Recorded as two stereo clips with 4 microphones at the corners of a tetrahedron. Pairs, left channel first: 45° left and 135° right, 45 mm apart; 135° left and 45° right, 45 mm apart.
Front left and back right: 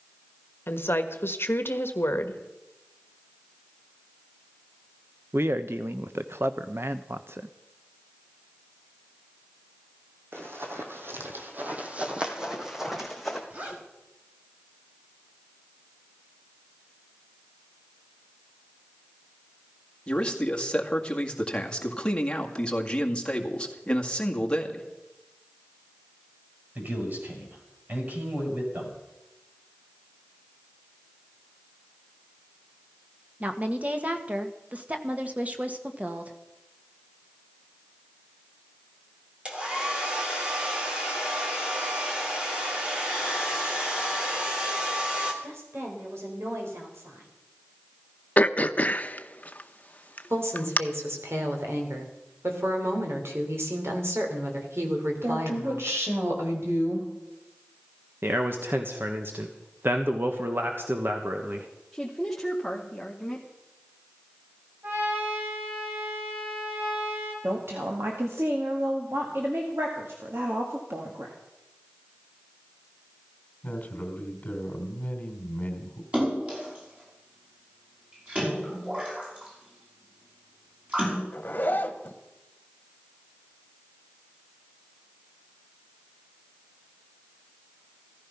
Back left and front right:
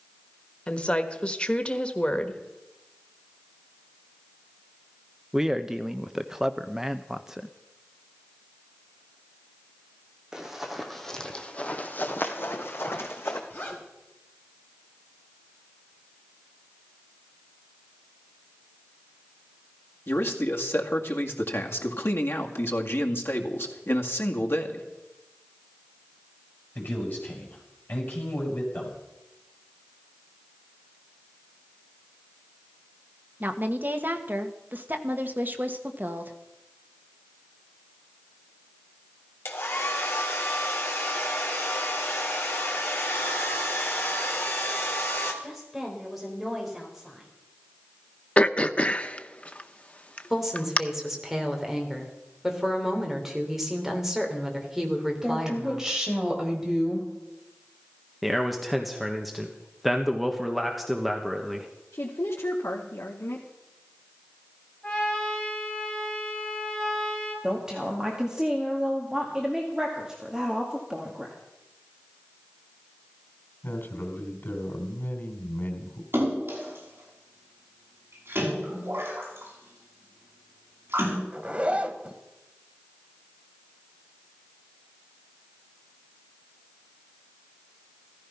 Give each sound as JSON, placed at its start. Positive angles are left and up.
{"t": 0.7, "sound": "a woman speaking", "azimuth_deg": 70, "distance_m": 1.3}
{"t": 5.3, "sound": "a man speaking", "azimuth_deg": -125, "distance_m": 0.6}
{"t": 10.3, "sound": "running footsteps", "azimuth_deg": -120, "distance_m": 2.5}
{"t": 13.5, "sound": "a zipper", "azimuth_deg": 175, "distance_m": 4.5}
{"t": 20.1, "sound": "a man speaking", "azimuth_deg": 115, "distance_m": 2.0}
{"t": 26.8, "sound": "a man speaking", "azimuth_deg": 180, "distance_m": 7.0}
{"t": 33.4, "sound": "a woman speaking", "azimuth_deg": -85, "distance_m": 1.5}
{"t": 39.5, "sound": "a hair dryer", "azimuth_deg": 160, "distance_m": 2.5}
{"t": 45.4, "sound": "a woman speaking", "azimuth_deg": -130, "distance_m": 4.0}
{"t": 48.4, "sound": "throat clearing", "azimuth_deg": 85, "distance_m": 0.7}
{"t": 50.3, "sound": "a woman speaking", "azimuth_deg": -130, "distance_m": 3.0}
{"t": 55.1, "sound": "a woman speaking", "azimuth_deg": -125, "distance_m": 4.5}
{"t": 58.2, "sound": "a man speaking", "azimuth_deg": -135, "distance_m": 1.3}
{"t": 61.9, "sound": "a woman speaking", "azimuth_deg": 135, "distance_m": 2.0}
{"t": 64.8, "sound": "a trumpet", "azimuth_deg": -160, "distance_m": 5.5}
{"t": 67.4, "sound": "a woman speaking", "azimuth_deg": -120, "distance_m": 2.0}
{"t": 73.6, "sound": "a man speaking", "azimuth_deg": 100, "distance_m": 3.5}
{"t": 76.1, "sound": "a splash", "azimuth_deg": -75, "distance_m": 5.5}
{"t": 81.3, "sound": "a zipper", "azimuth_deg": 10, "distance_m": 1.3}